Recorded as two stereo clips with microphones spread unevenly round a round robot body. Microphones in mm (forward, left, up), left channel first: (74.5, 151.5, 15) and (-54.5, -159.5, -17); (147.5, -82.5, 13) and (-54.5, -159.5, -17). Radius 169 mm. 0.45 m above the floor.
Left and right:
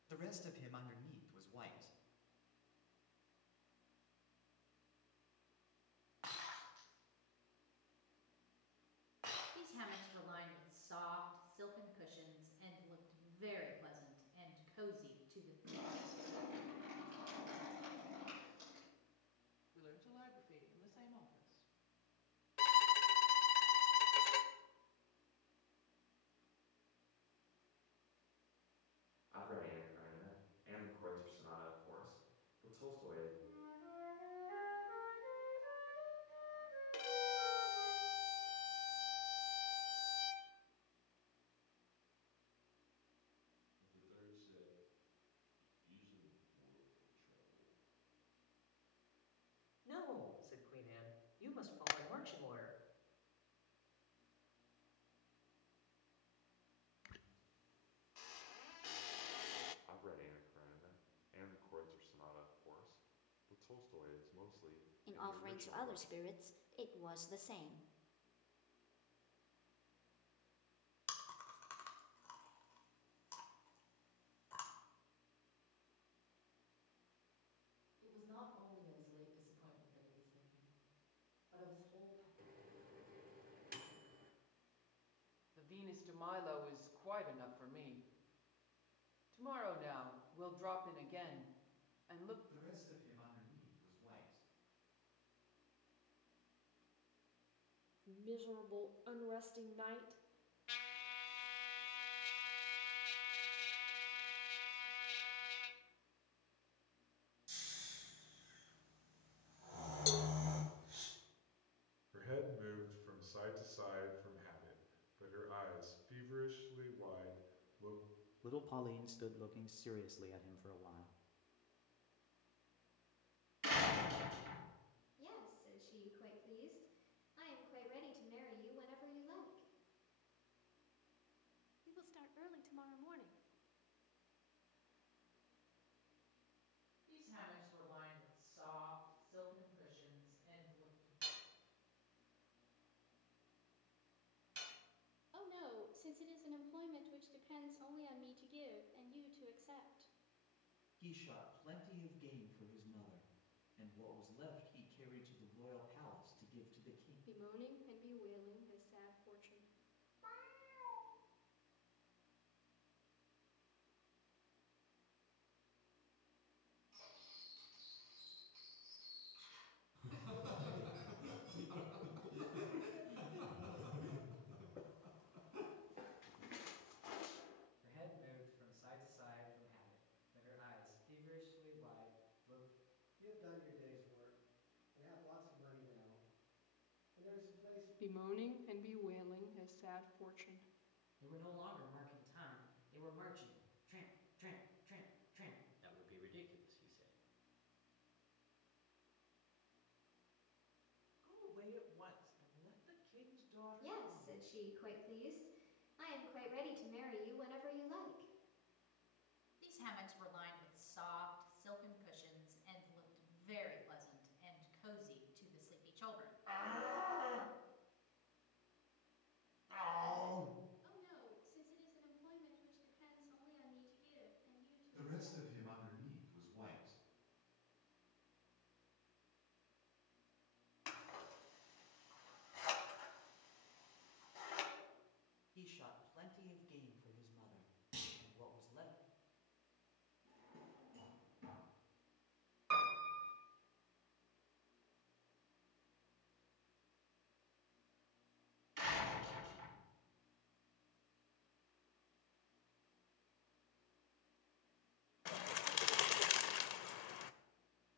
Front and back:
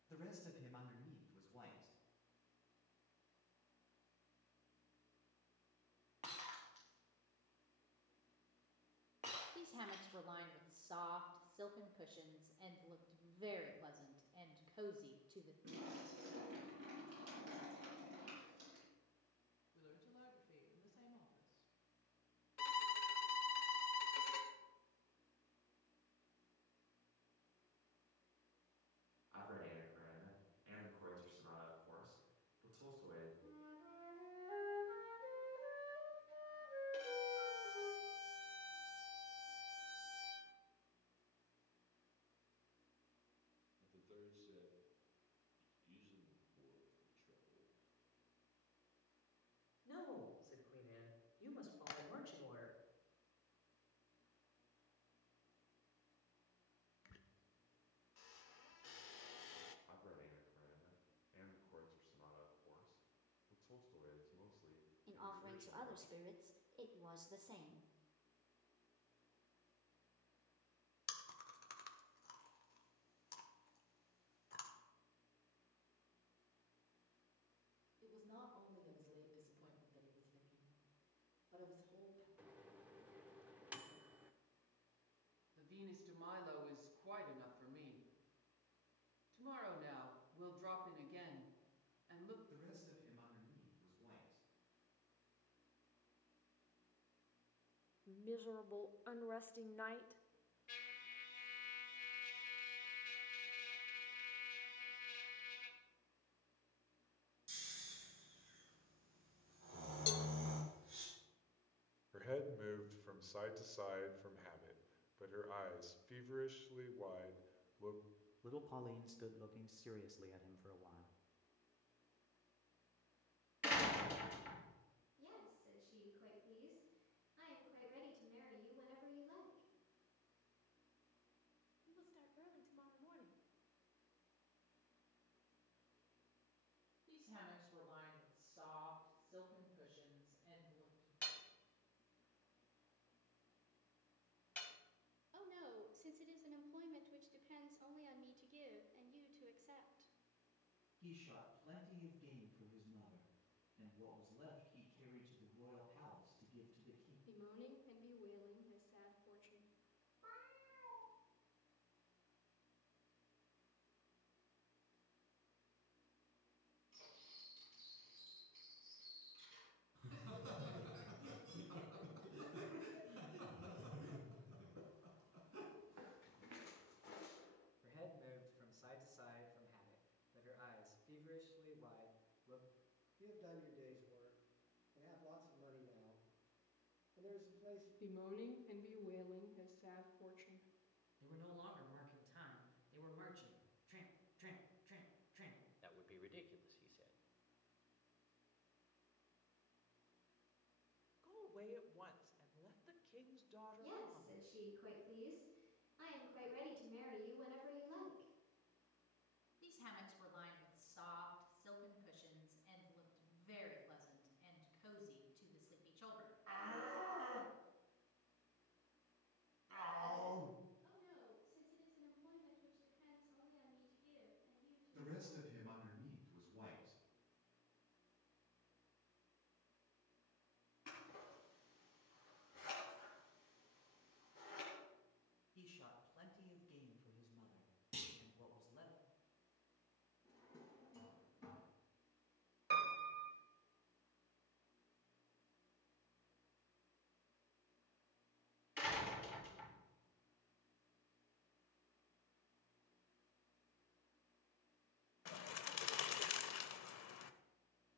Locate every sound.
0.1 s a man speaking: 105° left, 2.5 m
6.2 s breaking glass: 100° right, 5.5 m
9.6 s a woman speaking: 110° right, 1.1 m
15.6 s a splash: 155° right, 7 m
19.7 s a woman speaking: 55° left, 3.5 m
22.6 s a violin: 50° left, 1.0 m
29.3 s a man speaking: 170° right, 6.5 m
33.4 s a flute: 95° right, 3 m
36.9 s a violin: 80° left, 1.5 m
43.8 s a man speaking: 100° right, 4 m
49.9 s a man speaking: 50° left, 5 m
51.9 s tapping: 70° left, 0.7 m
57.0 s a squeak: 55° left, 0.7 m
59.9 s a man speaking: 70° left, 1.3 m
65.1 s a woman speaking: 145° left, 0.9 m
71.1 s chewing: 20° right, 1.5 m
78.0 s a woman speaking: 110° right, 7.5 m
82.4 s a microwave: 100° right, 1.0 m
85.6 s a woman speaking: 165° left, 1.7 m
92.5 s a man speaking: 120° right, 5.5 m
98.1 s a woman speaking: 70° right, 0.9 m
100.7 s a trumpet: 70° left, 1.0 m
107.5 s snoring: 130° right, 4 m
110.1 s a cowbell: 10° left, 0.9 m
112.1 s a man speaking: 75° right, 1.9 m
118.4 s a man speaking: 135° left, 0.7 m
123.6 s a door slam: 75° right, 6.5 m
125.2 s a woman speaking: 145° left, 6 m
131.9 s a woman speaking: 90° left, 1.1 m
137.1 s a woman speaking: 95° right, 6 m
141.2 s hammering: 65° right, 2.5 m
145.3 s a woman speaking: 175° right, 1.1 m
151.0 s a man speaking: 135° left, 6.5 m
157.3 s a woman speaking: 15° left, 1.7 m
160.2 s a cat meowing: 175° right, 4.5 m
166.9 s cutlery clinking: 135° right, 6.5 m
169.9 s laughter: 155° right, 3.5 m
174.8 s footsteps: 145° left, 2.5 m; by 177.2 s 165° right, 3.5 m
176.2 s a splash: 65° left, 1.1 m
177.8 s a man speaking: 85° right, 4.5 m
183.2 s a man speaking: 105° right, 7 m
188.0 s a woman speaking: 65° left, 1.2 m
191.2 s a man speaking: 155° right, 3 m
195.8 s a man speaking: 65° right, 2 m
201.2 s a woman speaking: 80° right, 1.8 m
203.8 s a woman speaking: 160° left, 5.5 m
209.6 s a woman speaking: 45° left, 4.5 m
216.5 s a shout: 170° left, 3 m
220.8 s a woman speaking: 115° left, 5 m
224.9 s a man speaking: 130° right, 6.5 m
230.9 s scissors: 90° left, 2.5 m
235.6 s a man speaking: 30° left, 2.0 m
237.9 s a clunk: 100° right, 3.5 m
240.2 s a drawer: 55° right, 5 m
242.7 s a piano: 135° right, 2.5 m
248.8 s a door slam: 75° right, 7.5 m
255.2 s a bird: 30° left, 0.7 m